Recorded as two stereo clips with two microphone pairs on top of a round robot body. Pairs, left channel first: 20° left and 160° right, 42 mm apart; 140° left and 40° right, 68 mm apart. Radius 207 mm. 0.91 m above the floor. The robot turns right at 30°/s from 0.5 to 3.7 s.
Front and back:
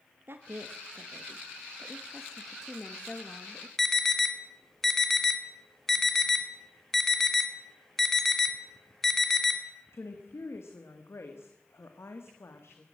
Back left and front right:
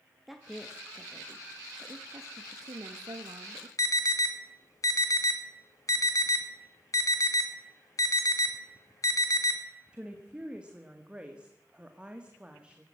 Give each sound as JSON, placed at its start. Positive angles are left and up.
{"t": 0.3, "sound": "a woman speaking", "azimuth_deg": -130, "distance_m": 1.3}
{"t": 3.8, "sound": "an alarm", "azimuth_deg": 100, "distance_m": 2.5}
{"t": 9.9, "sound": "a woman speaking", "azimuth_deg": 35, "distance_m": 1.9}